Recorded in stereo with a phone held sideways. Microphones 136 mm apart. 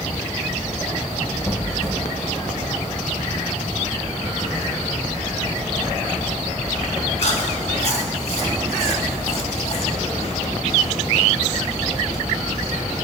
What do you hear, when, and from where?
1.5 s a squeak: 25° left (ahead or behind), 3 m
7.2 s chewing: 60° left (ahead or behind), 2.5 m